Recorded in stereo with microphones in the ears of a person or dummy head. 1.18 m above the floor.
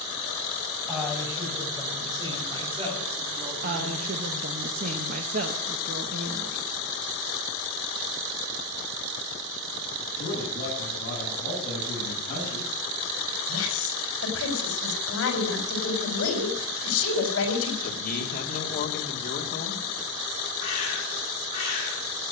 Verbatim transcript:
I should have done the same myself. I should have done the same myself, Doctor Amory. He would have liked his daughter also to be country. Yes, the princess was glad enough to give him leave, and she was ready to... But ye have no organ of your own?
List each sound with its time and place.
0.9 s a woman speaking: 5° right (ahead or behind), 7 m; by 4.2 s 45° right (ahead or behind), 7 m
3.6 s a woman speaking: 50° right (ahead or behind), 1.1 m
10.2 s a man speaking: 45° left (ahead or behind), 8.5 m
13.5 s a woman speaking: 75° left (ahead or behind), 4 m
17.8 s a man speaking: 45° left (ahead or behind), 3 m
20.6 s a bird: 35° left (ahead or behind), 8.5 m